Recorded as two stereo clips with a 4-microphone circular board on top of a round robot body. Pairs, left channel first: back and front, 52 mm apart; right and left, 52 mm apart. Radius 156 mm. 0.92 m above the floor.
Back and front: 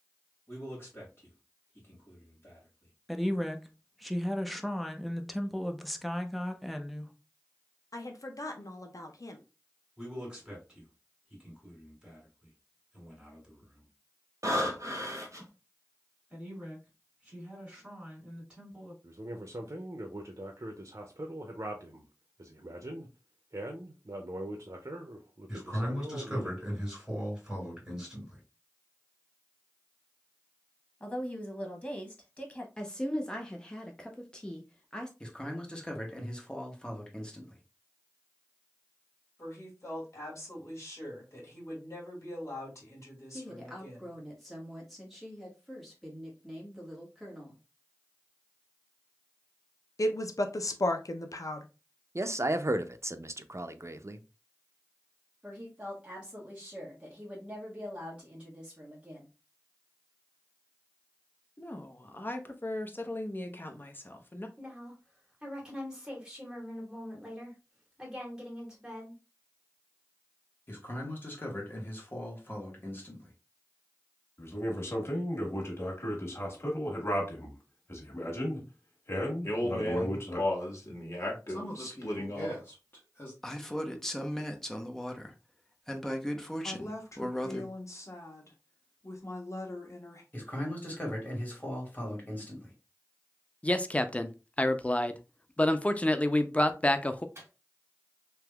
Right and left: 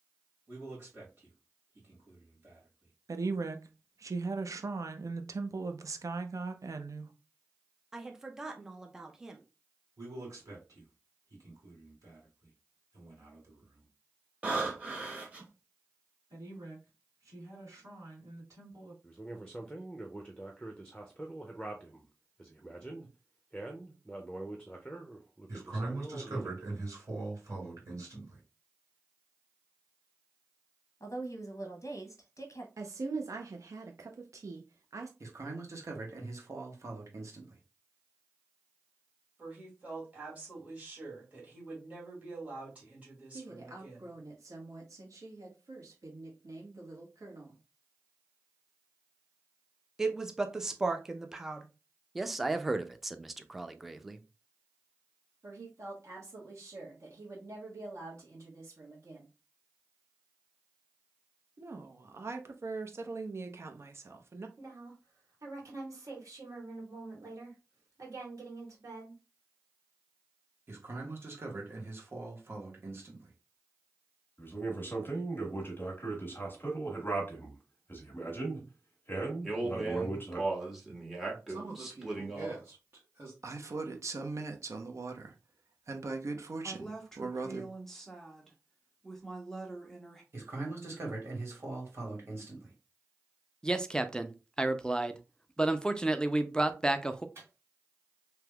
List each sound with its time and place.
0.5 s a man speaking: 135° left, 1.9 m
3.1 s a woman speaking: 90° left, 0.6 m
7.9 s a woman speaking: 170° left, 0.6 m
10.0 s a man speaking: 85° left, 2.5 m
14.4 s breathing: 25° left, 1.4 m
16.3 s a woman speaking: 80° left, 2.5 m
19.0 s a man speaking: 15° right, 0.5 m
25.5 s a man speaking: 75° left, 2.5 m
31.0 s a woman speaking: 120° right, 0.8 m
32.8 s a woman speaking: 105° left, 0.5 m
35.2 s a man speaking: 105° left, 1.2 m
39.4 s a woman speaking: 150° left, 2 m
43.3 s a woman speaking: 90° left, 1.7 m
50.0 s a woman speaking: 170° left, 0.6 m
52.1 s a man speaking: straight ahead, 0.5 m
55.4 s a woman speaking: 70° left, 1.2 m
61.6 s a woman speaking: 125° left, 0.7 m
64.6 s a woman speaking: 75° left, 2 m
70.7 s a man speaking: 130° left, 1.3 m
74.4 s a man speaking: 140° right, 1.2 m
79.4 s a man speaking: 175° left, 1.3 m
81.5 s a man speaking: 130° left, 1.2 m
83.4 s a man speaking: 95° left, 0.8 m
86.6 s a woman speaking: 175° right, 1.2 m
90.3 s a man speaking: 120° left, 1.9 m
93.6 s a man speaking: 150° right, 0.6 m
97.3 s a microwave: 45° left, 1.7 m